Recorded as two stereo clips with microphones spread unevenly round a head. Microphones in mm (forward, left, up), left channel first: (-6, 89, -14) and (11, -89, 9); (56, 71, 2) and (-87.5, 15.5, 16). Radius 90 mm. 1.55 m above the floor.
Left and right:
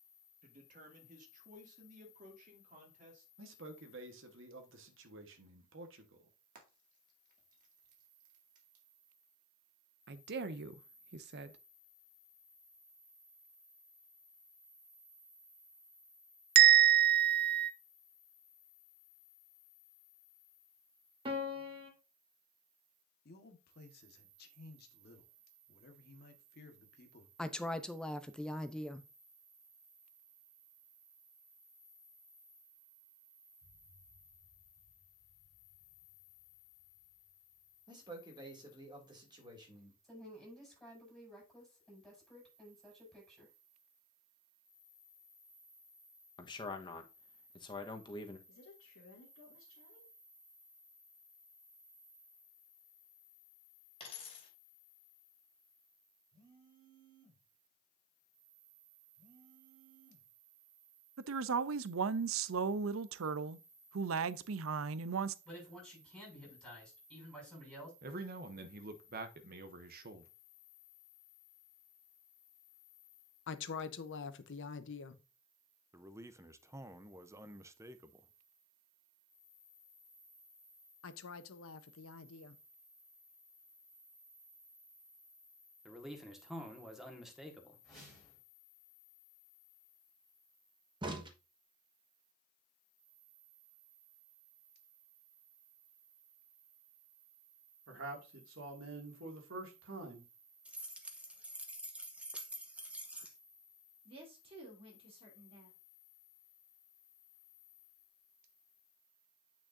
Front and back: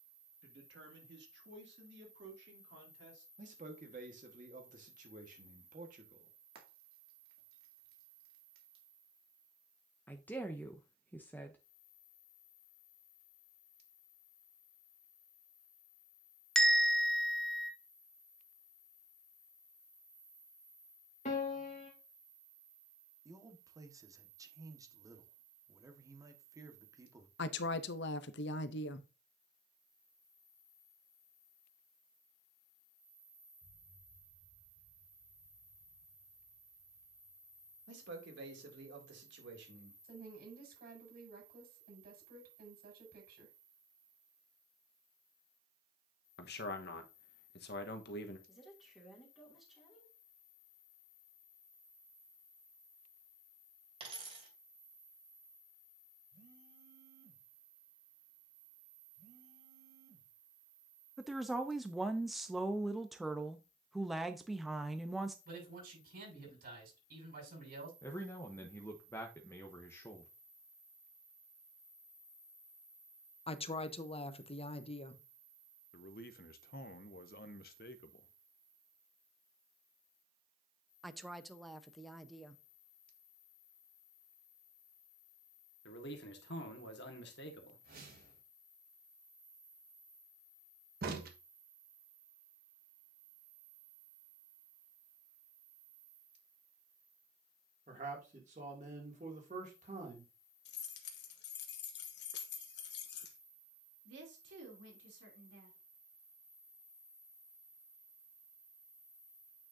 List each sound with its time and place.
0.4 s a man speaking: 130° right, 1.8 m; by 3.3 s 135° right, 3.5 m
3.4 s a man speaking: 105° right, 1.4 m
6.5 s frying: 125° right, 2 m
10.1 s a woman speaking: 60° right, 0.5 m
16.6 s a bell: 70° right, 0.5 m
21.2 s a piano: 30° right, 1.8 m
23.2 s a man speaking: 130° left, 1.4 m
27.4 s a woman speaking: 10° left, 0.6 m
33.6 s an explosion: 175° right, 5.5 m
37.9 s a man speaking: 155° right, 2.5 m
40.0 s a woman speaking: 175° right, 6.5 m
46.4 s a man speaking: 30° left, 1.2 m
48.5 s a woman speaking: 110° left, 2.5 m
54.0 s a dropped coin: 155° left, 3.5 m
56.3 s a phone buzzing: 155° right, 4.5 m
61.2 s a woman speaking: 70° right, 0.5 m
65.5 s a man speaking: straight behind, 6.5 m
68.0 s a man speaking: 55° right, 0.8 m
73.5 s a woman speaking: 75° left, 0.8 m
75.9 s a man speaking: 15° right, 0.7 m
81.0 s a woman speaking: 110° left, 0.8 m
85.8 s a man speaking: 5° left, 1.6 m
87.8 s a whoosh: 175° right, 6 m
91.0 s a crack: 145° right, 1.2 m
97.9 s a man speaking: 105° right, 2.5 m
100.7 s keys jangling: 5° right, 1.0 m
104.0 s a woman speaking: 145° right, 3 m